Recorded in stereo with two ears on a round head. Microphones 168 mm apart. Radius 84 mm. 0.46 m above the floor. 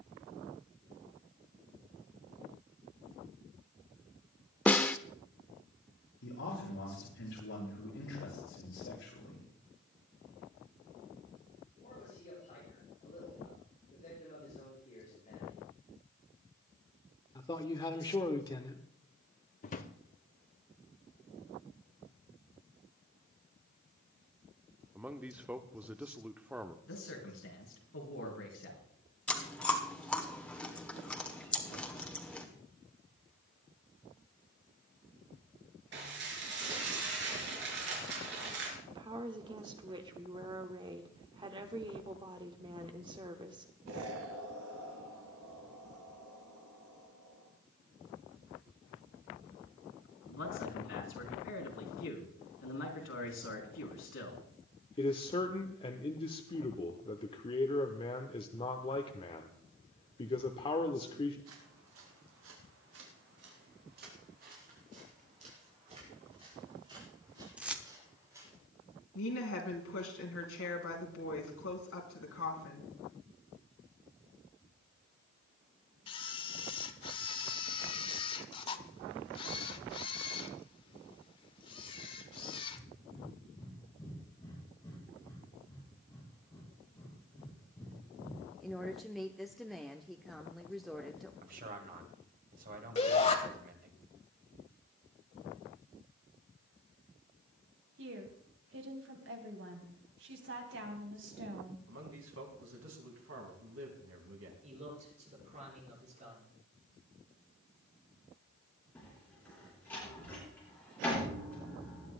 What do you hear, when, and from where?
4.7 s a snare drum: 5° left (ahead or behind), 0.7 m
6.2 s a man speaking: 65° left (ahead or behind), 7 m
11.8 s a man speaking: 35° left (ahead or behind), 8 m
17.4 s a man speaking: 20° left (ahead or behind), 1.0 m
19.6 s a drawer: 40° left (ahead or behind), 0.8 m
24.9 s a man speaking: 5° right (ahead or behind), 0.7 m
26.9 s a man speaking: 70° left (ahead or behind), 4.5 m
29.3 s chewing: 5° left (ahead or behind), 1.6 m
35.9 s dishes clattering: 60° right (ahead or behind), 5 m
39.0 s a woman speaking: 25° right (ahead or behind), 1.2 m
43.9 s an explosion: 85° right, 2.0 m
50.3 s a man speaking: 70° left (ahead or behind), 4.5 m
55.0 s a man speaking: 25° left (ahead or behind), 1.0 m
61.5 s footsteps: 85° right, 4.5 m; by 68.6 s 15° right (ahead or behind), 8 m
67.6 s keys jangling: 5° right (ahead or behind), 0.8 m
69.2 s a woman speaking: 80° left, 4 m
76.1 s a camera shutter: 25° left (ahead or behind), 0.7 m
82.7 s breathing: 15° left (ahead or behind), 6 m
88.6 s a woman speaking: centre (ahead or behind), 0.8 m
91.4 s a man speaking: 45° right (ahead or behind), 2 m
93.0 s a shout: 30° left (ahead or behind), 2.5 m
98.0 s a woman speaking: 60° right (ahead or behind), 3 m
101.9 s a man speaking: 75° right (ahead or behind), 3.5 m
104.6 s a man speaking: 40° right (ahead or behind), 8 m
109.0 s a door slam: 10° left (ahead or behind), 9 m